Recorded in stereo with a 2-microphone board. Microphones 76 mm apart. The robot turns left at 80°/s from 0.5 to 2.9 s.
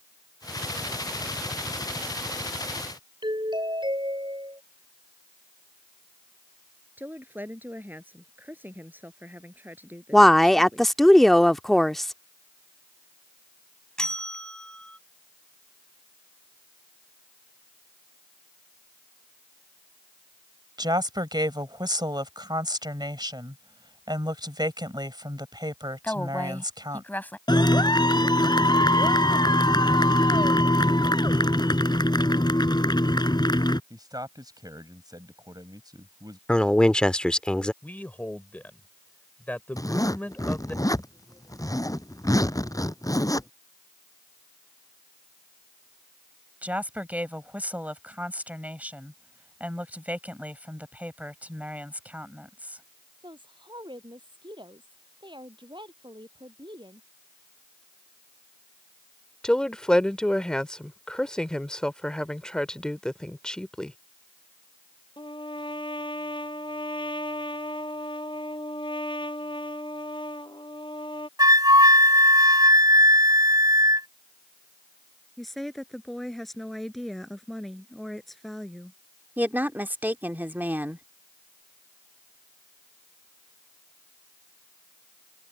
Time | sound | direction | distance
3.2 | a doorbell | 70° right (ahead or behind) | ?
7.0 | a woman speaking | 25° right (ahead or behind) | ?
10.1 | a woman speaking | 5° left (ahead or behind) | ?
14.0 | a bell | 10° left (ahead or behind) | ?
20.8 | a woman speaking | 60° right (ahead or behind) | ?
26.0 | a woman speaking | 20° left (ahead or behind) | ?
27.5 | a clap | 60° left (ahead or behind) | ?
33.9 | a man speaking | 55° right (ahead or behind) | ?
36.5 | a man speaking | 10° left (ahead or behind) | ?
37.8 | a man speaking | 20° left (ahead or behind) | ?
39.8 | a zipper | 45° left (ahead or behind) | ?
46.6 | a woman speaking | 20° right (ahead or behind) | ?
53.2 | a woman speaking | 75° right (ahead or behind) | ?
59.4 | a woman speaking | 10° left (ahead or behind) | ?
65.2 | a trumpet | 80° left | ?
71.4 | a flute | 50° right (ahead or behind) | ?
75.4 | a woman speaking | 5° left (ahead or behind) | ?
79.4 | a woman speaking | 25° right (ahead or behind) | ?